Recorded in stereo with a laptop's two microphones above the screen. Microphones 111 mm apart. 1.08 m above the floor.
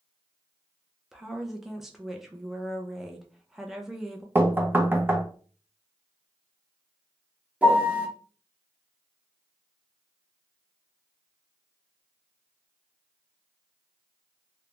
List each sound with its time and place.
1.1 s a woman speaking: 5° right (ahead or behind), 0.5 m
4.3 s knocking: 20° right (ahead or behind), 0.6 m
7.6 s a piano: 10° right (ahead or behind), 1.0 m